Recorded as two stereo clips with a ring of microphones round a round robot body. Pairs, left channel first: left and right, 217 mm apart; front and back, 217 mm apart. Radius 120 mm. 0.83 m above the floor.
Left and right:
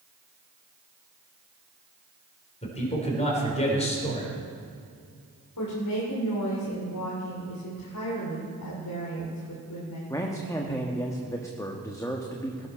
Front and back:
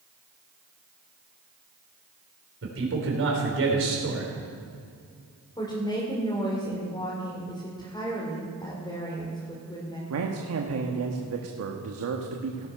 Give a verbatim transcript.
The people could not forget his story. For to make a noise in walking is entirely at variance with good Rand's manners. campaign against Vicksburg deserves to be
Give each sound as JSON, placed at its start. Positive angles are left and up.
{"t": 2.6, "sound": "a man speaking", "azimuth_deg": 150, "distance_m": 4.0}
{"t": 5.6, "sound": "a woman speaking", "azimuth_deg": 75, "distance_m": 2.5}
{"t": 10.1, "sound": "a man speaking", "azimuth_deg": 165, "distance_m": 1.2}